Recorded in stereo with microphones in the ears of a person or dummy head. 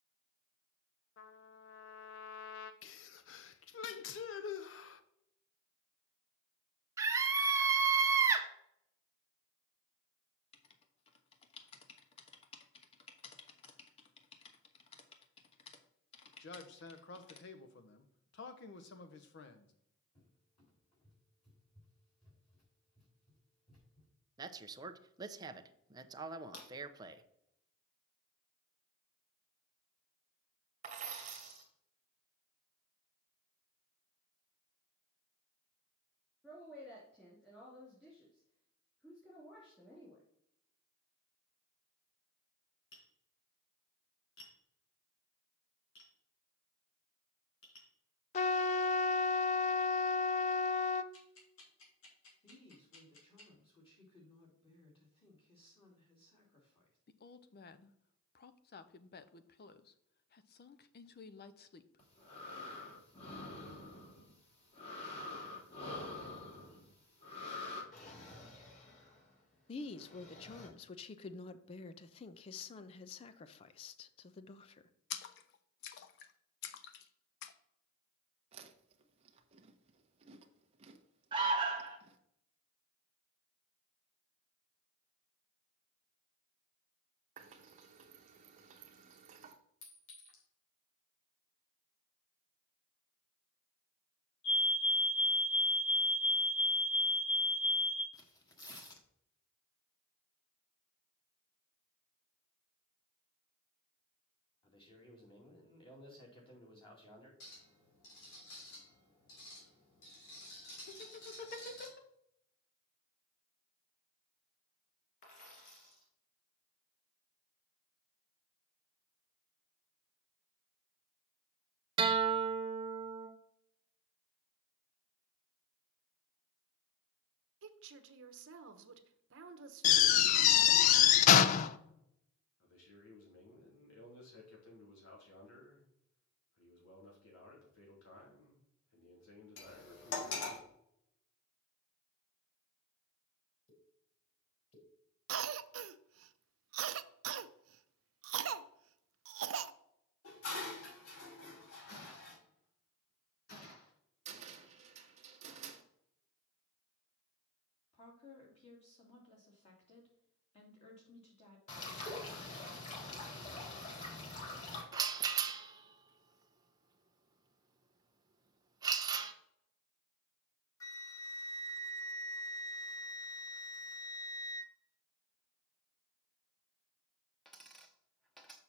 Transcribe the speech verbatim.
Mijn Zähne. Judge sat across the table from them, talking with some of his friends. That's your sort. Let's have it. That's all I want. Fair play. Throw away that tent and all those dishes. Who's going to wash them anyway? Which he could not bear to think his son had sacrificed. The old man, propped up in bed with pillows, had sunk into a light sleep. These were the charms which he could not bear to think his son had sacrificed to the daughter. Are they sure he was in England? Illness had kept him to his house yonder. Picture to yourselves what boundless... Are they sure he was in England? Illness had kept him to his house yonder, but he was well enough to get out at the fatal time, and the insane desire... Parker appeared somewhat less affected and urged me to die.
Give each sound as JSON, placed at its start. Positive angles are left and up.
{"t": 1.2, "sound": "a trumpet", "side_deg": 60, "distance_m": 0.7}
{"t": 2.8, "sound": "a sneeze", "side_deg": 65, "distance_m": 0.6}
{"t": 7.0, "sound": "a scream", "side_deg": -15, "distance_m": 1.3}
{"t": 10.5, "sound": "writing", "side_deg": 40, "distance_m": 1.0}
{"t": 16.4, "sound": "a man speaking", "side_deg": 60, "distance_m": 1.0}
{"t": 20.1, "sound": "a cupboard door", "side_deg": 25, "distance_m": 4.5}
{"t": 24.4, "sound": "a man speaking", "side_deg": -20, "distance_m": 0.7}
{"t": 26.5, "sound": "breaking glass", "side_deg": 45, "distance_m": 1.8}
{"t": 30.8, "sound": "a dropped coin", "side_deg": -35, "distance_m": 1.2}
{"t": 36.4, "sound": "a woman speaking", "side_deg": 0, "distance_m": 2.5}
{"t": 42.9, "sound": "tapping", "side_deg": 65, "distance_m": 3.5}
{"t": 48.3, "sound": "a trumpet", "side_deg": 35, "distance_m": 0.5}
{"t": 51.1, "sound": "ticking", "side_deg": 80, "distance_m": 3.0}
{"t": 52.4, "sound": "a woman speaking", "side_deg": 25, "distance_m": 2.5}
{"t": 57.1, "sound": "a woman speaking", "side_deg": 45, "distance_m": 0.6}
{"t": 62.0, "sound": "breathing", "side_deg": 40, "distance_m": 2.5}
{"t": 67.9, "sound": "a drawer", "side_deg": 45, "distance_m": 2.5}
{"t": 69.7, "sound": "a woman speaking", "side_deg": 40, "distance_m": 0.8}
{"t": 75.1, "sound": "a splash", "side_deg": 50, "distance_m": 0.7}
{"t": 78.5, "sound": "chewing", "side_deg": -35, "distance_m": 0.9}
{"t": 81.3, "sound": "an alarm", "side_deg": -25, "distance_m": 1.3}
{"t": 87.4, "sound": "a running tap", "side_deg": -40, "distance_m": 0.8}
{"t": 89.8, "sound": "a clink", "side_deg": 80, "distance_m": 3.5}
{"t": 94.4, "sound": "a fire alarm", "side_deg": 65, "distance_m": 3.5}
{"t": 98.1, "sound": "tearing paper", "side_deg": 25, "distance_m": 1.2}
{"t": 104.6, "sound": "a man speaking", "side_deg": 25, "distance_m": 2.5}
{"t": 107.4, "sound": "a clink", "side_deg": 60, "distance_m": 3.0}
{"t": 110.9, "sound": "laughter", "side_deg": 55, "distance_m": 1.6}
{"t": 115.2, "sound": "a dropped coin", "side_deg": 35, "distance_m": 2.0}
{"t": 122.0, "sound": "a guitar", "side_deg": -25, "distance_m": 0.7}
{"t": 127.6, "sound": "a woman speaking", "side_deg": -70, "distance_m": 1.0}
{"t": 129.8, "sound": "a door slam", "side_deg": 50, "distance_m": 0.6}
{"t": 132.6, "sound": "a man speaking", "side_deg": 75, "distance_m": 3.0}
{"t": 139.6, "sound": "cutlery clinking", "side_deg": 75, "distance_m": 1.9}
{"t": 143.7, "sound": "a pop", "side_deg": 40, "distance_m": 3.5}
{"t": 145.3, "sound": "a cough", "side_deg": -75, "distance_m": 0.6}
{"t": 150.2, "sound": "dishes clattering", "side_deg": 85, "distance_m": 5.0}
{"t": 151.9, "sound": "a gunshot", "side_deg": 50, "distance_m": 3.5}
{"t": 154.2, "sound": "a cupboard door", "side_deg": -35, "distance_m": 1.3}
{"t": 157.9, "sound": "a woman speaking", "side_deg": 30, "distance_m": 2.5}
{"t": 161.7, "sound": "a bird", "side_deg": 45, "distance_m": 3.5}
{"t": 164.9, "sound": "a rattle", "side_deg": -20, "distance_m": 0.8}
{"t": 170.8, "sound": "a flute", "side_deg": 20, "distance_m": 0.7}
{"t": 177.4, "sound": "a dropped coin", "side_deg": 5, "distance_m": 1.0}